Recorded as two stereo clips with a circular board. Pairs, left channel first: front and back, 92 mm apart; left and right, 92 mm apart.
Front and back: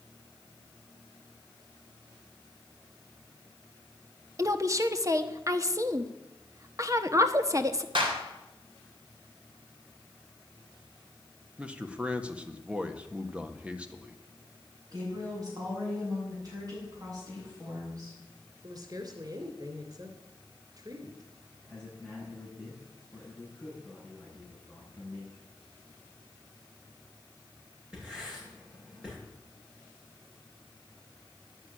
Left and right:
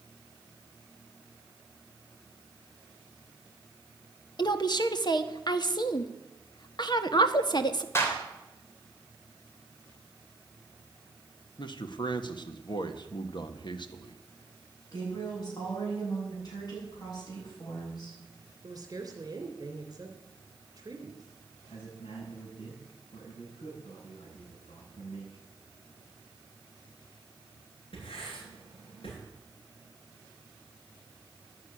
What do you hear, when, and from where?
4.4 s a woman speaking: 125° left, 1.3 m
8.0 s a clap: 150° left, 3 m
11.6 s a man speaking: 105° left, 1.4 m
14.9 s a woman speaking: 130° left, 9.5 m
18.6 s a woman speaking: 135° right, 3 m
21.7 s a man speaking: 95° left, 8.5 m
27.9 s writing: 100° left, 9.5 m